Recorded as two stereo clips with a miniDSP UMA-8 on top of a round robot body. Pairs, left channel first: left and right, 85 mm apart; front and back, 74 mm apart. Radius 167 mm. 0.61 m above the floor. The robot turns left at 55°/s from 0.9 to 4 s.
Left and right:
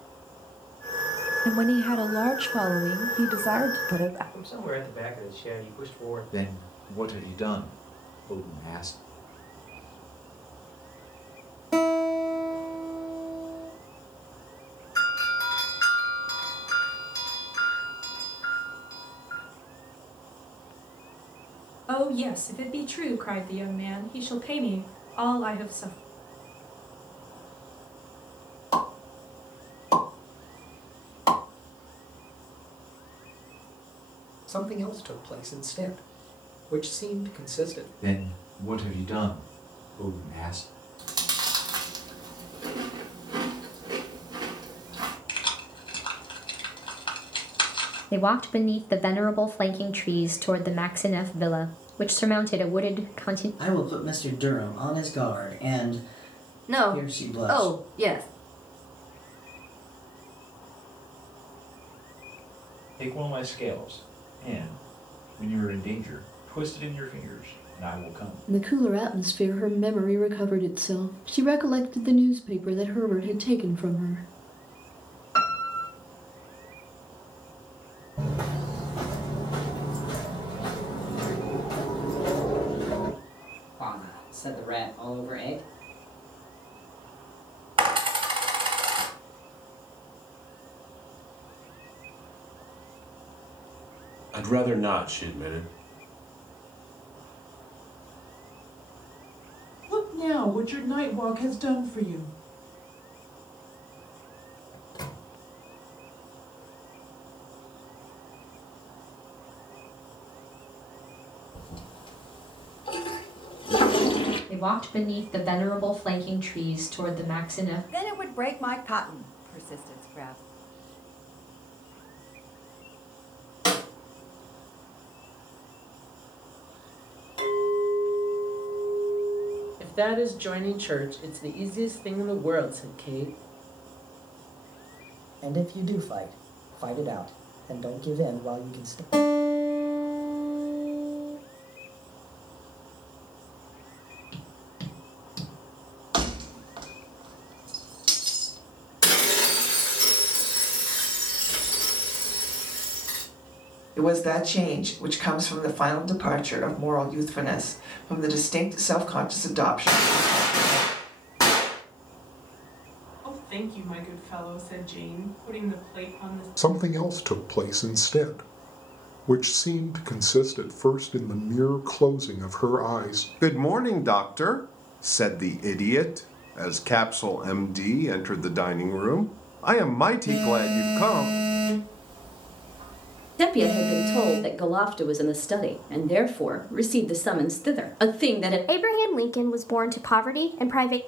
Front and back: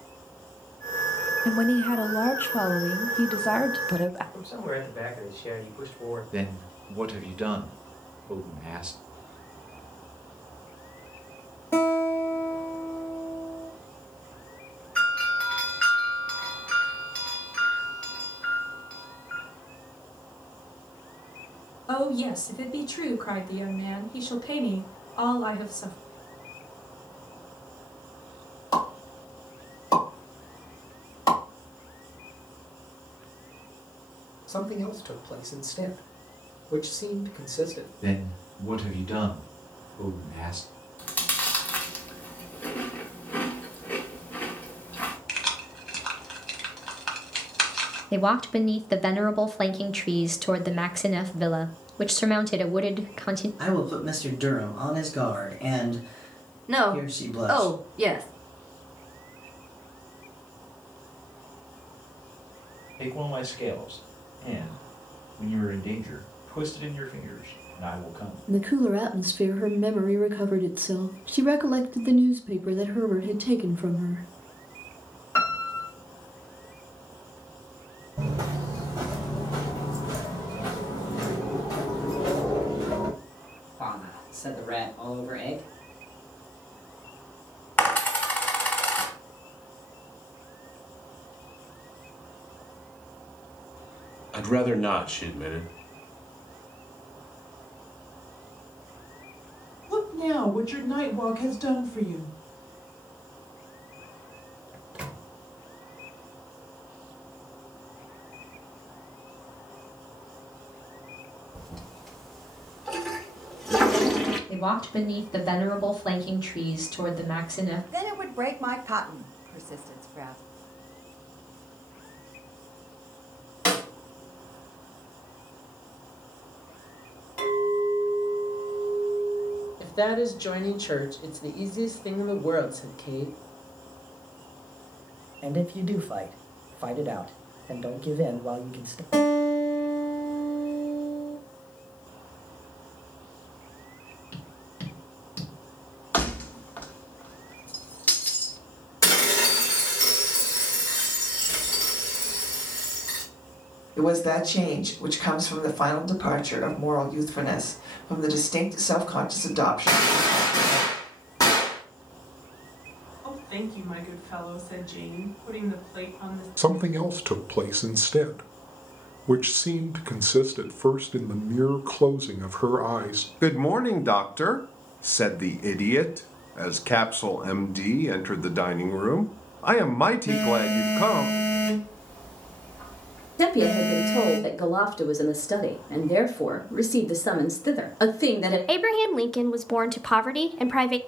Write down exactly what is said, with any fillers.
And when he had a large following, he desired to put it back. From somewhere at the back of the shed, he pushed forward. Then, what have you done? Odin asked. Oh, yes, if it be true, cried the young man, he shall pay me all I have suffered. Something else took place instead, which seemed consistent. Then, what have you done? Odin asked. They walked beneath the venerable flanking trees toward the Maxineff villa, which surmounted a wooded continent. I will put Mister Durham on his guard, and... No. Here she blushed. Oh, yes. Take one of my scales, and, when you are in danger, twist it in your fingers, and I will come. In the cooler atmosphere, her memory recovered itself. She recollected the newspaper that Herbert had taken from her. Fauna, said the rat all over egg. I'd rather not, she admitted. Look now what your night walk has done for you. They walked beneath the venerable flanking trees toward the Maxineff. Then it would break my cotton, persisted Sprout. If that is joining church, it's the easiest thing in the world, said Kate. And if you do fight, fight it out, and don't give in while you can stay. It was that change which comes from the final departure of moral youthfulness, from the distinct self-conscious adoption. Oh, thank you, my good fellow, said Jane, putting the plate on the... Something else took place instead, which seemed to consist at first in the mere closing of her eyes. Good morning, Doctor, said the idiot, as Capsule M D entered the dining room. I am mighty glad you've come. Tempia had been told that Galofta was in the study, and therefore received the summons thither, a thing that had... Abraham Lincoln was born to poverty and private...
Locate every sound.
1.4 s a woman speaking: 45° left, 0.7 m; by 4.2 s 95° right, 0.7 m
4.3 s a man speaking: 50° left, 2.5 m
6.3 s a man speaking: 110° left, 0.8 m
11.7 s a guitar: 5° left, 1.3 m
14.9 s a doorbell: 70° left, 1.7 m
21.9 s a woman speaking: 20° left, 1.4 m
28.7 s a pop: 40° left, 2 m
34.5 s a man speaking: 10° left, 1.5 m
38.0 s a man speaking: 30° left, 2.5 m
41.0 s chewing: 65° right, 0.9 m
45.3 s keys jangling: 85° left, 1.2 m
48.1 s a woman speaking: 80° left, 0.6 m
53.6 s a man speaking: 80° left, 1.5 m
56.7 s a woman speaking: 115° right, 0.9 m
63.0 s a man speaking: 45° left, 2.5 m
68.5 s a woman speaking: 145° right, 0.8 m
75.3 s a piano: 45° left, 1.3 m
78.2 s footsteps: 145° right, 0.8 m; by 83.1 s 45° left, 2.5 m
83.8 s a man speaking: 65° left, 2 m
87.8 s a dropped coin: 70° right, 1.2 m
94.3 s a man speaking: 75° right, 1.3 m
99.9 s a woman speaking: 40° left, 3 m
104.7 s a microwave: 105° left, 0.7 m
111.5 s a toilet flushing: 85° left, 0.6 m
114.5 s a woman speaking: 20° left, 2 m
117.9 s a woman speaking: 150° left, 0.8 m
123.7 s a snare drum: 65° left, 2.5 m
127.4 s a clink: 65° left, 2 m
129.8 s a woman speaking: 20° right, 1.1 m
135.4 s a man speaking: 115° right, 0.9 m
139.1 s a guitar: 60° left, 1.7 m
144.3 s tapping: 45° left, 1.7 m
146.1 s keys jangling: 65° right, 0.7 m
149.0 s dishes clattering: 45° left, 2.5 m
154.0 s a woman speaking: 15° left, 1.5 m
159.9 s a gunshot: 40° left, 1.2 m
163.2 s a woman speaking: 35° left, 3 m
166.6 s a man speaking: 130° left, 0.7 m
173.4 s a man speaking: 45° left, 0.6 m
180.2 s a phone buzzing: 75° right, 0.6 m
183.4 s a woman speaking: 10° left, 1.1 m
188.7 s a woman speaking: 80° left, 0.6 m